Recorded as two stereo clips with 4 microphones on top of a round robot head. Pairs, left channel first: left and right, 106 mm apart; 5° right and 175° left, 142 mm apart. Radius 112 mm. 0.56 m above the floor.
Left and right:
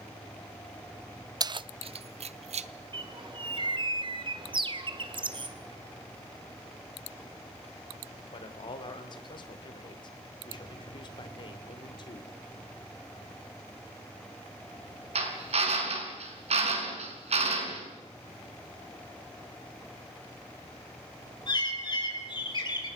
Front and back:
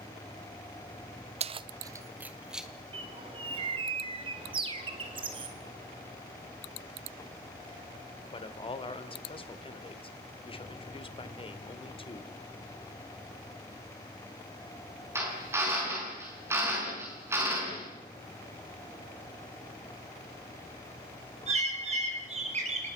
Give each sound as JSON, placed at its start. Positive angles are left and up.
{"t": 1.4, "sound": "keys jangling", "azimuth_deg": -145, "distance_m": 0.5}
{"t": 2.9, "sound": "a bird", "azimuth_deg": -130, "distance_m": 2.5}
{"t": 8.3, "sound": "a man speaking", "azimuth_deg": 45, "distance_m": 2.5}
{"t": 15.2, "sound": "a drill", "azimuth_deg": -110, "distance_m": 6.0}
{"t": 21.5, "sound": "a bird", "azimuth_deg": 135, "distance_m": 6.5}